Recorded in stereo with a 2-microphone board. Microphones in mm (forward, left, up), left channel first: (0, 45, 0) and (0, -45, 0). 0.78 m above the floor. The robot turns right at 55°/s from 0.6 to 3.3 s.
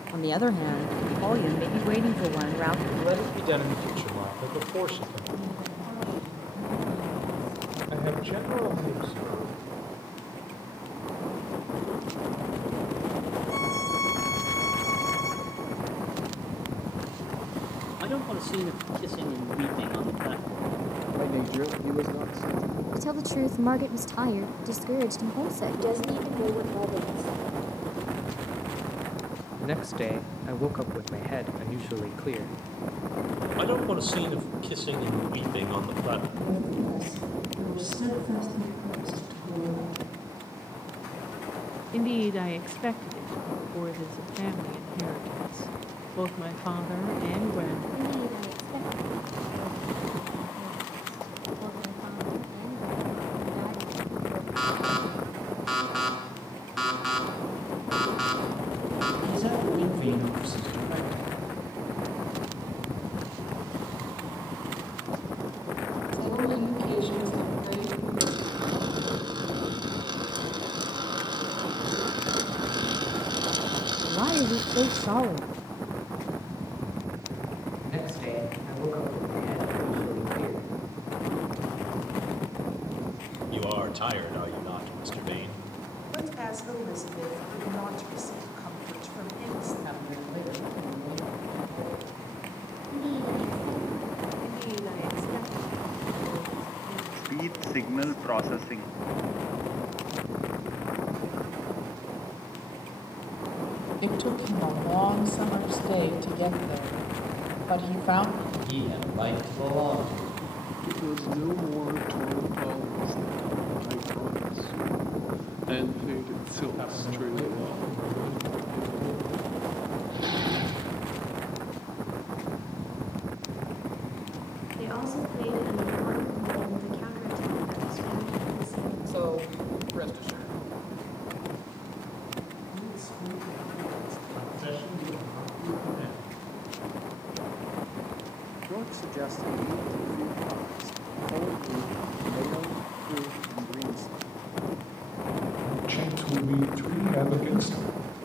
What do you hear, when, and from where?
0.1 s a woman speaking: 100° left, 0.7 m; by 2.8 s 140° right, 0.7 m
2.9 s a man speaking: 65° right (ahead or behind), 2.5 m; by 5.2 s 80° right, 2.5 m
5.3 s a woman speaking: 70° right (ahead or behind), 6 m
7.9 s a man speaking: 75° right (ahead or behind), 3.5 m
13.5 s a violin: 40° left (ahead or behind), 1.3 m
18.0 s a man speaking: 25° right (ahead or behind), 1.5 m
21.2 s a man speaking: 40° right (ahead or behind), 1.3 m
22.9 s a woman speaking: 35° right (ahead or behind), 0.5 m
25.7 s a woman speaking: 55° right (ahead or behind), 3 m
29.6 s a man speaking: centre (ahead or behind), 0.7 m
33.6 s a man speaking: 75° right (ahead or behind), 2.5 m
36.3 s a woman speaking: 60° right (ahead or behind), 10 m
41.9 s a woman speaking: 10° left (ahead or behind), 0.6 m
48.0 s a woman speaking: 45° right (ahead or behind), 1.4 m
54.6 s an alarm: centre (ahead or behind), 6 m
59.2 s a man speaking: 75° right (ahead or behind), 7 m
66.1 s a woman speaking: 75° left (ahead or behind), 6 m
68.2 s a dropped coin: 55° right (ahead or behind), 1.4 m
74.1 s a woman speaking: 35° right (ahead or behind), 0.7 m
77.8 s a man speaking: 10° right (ahead or behind), 9 m
83.5 s a man speaking: 75° right (ahead or behind), 3.5 m
86.1 s a woman speaking: 5° right (ahead or behind), 5.5 m
89.8 s a man speaking: 55° right (ahead or behind), 4.5 m
92.9 s a woman speaking: 70° right (ahead or behind), 7.5 m
94.4 s a woman speaking: 30° left (ahead or behind), 3 m
97.2 s a man speaking: 30° left (ahead or behind), 1.0 m
104.0 s a woman speaking: 75° left (ahead or behind), 3.5 m
108.4 s a man speaking: 70° right (ahead or behind), 5.5 m
110.8 s a woman speaking: 15° right (ahead or behind), 1.8 m
116.8 s a man speaking: 80° right, 4.5 m
120.1 s a door slam: 55° right (ahead or behind), 1.4 m
124.8 s a woman speaking: 5° left (ahead or behind), 8.5 m
129.1 s a man speaking: 45° right (ahead or behind), 3 m
132.7 s a woman speaking: 50° left (ahead or behind), 6 m
134.3 s a man speaking: 75° right (ahead or behind), 8.5 m
138.7 s a man speaking: 35° right (ahead or behind), 1.4 m
145.7 s a man speaking: 25° left (ahead or behind), 6 m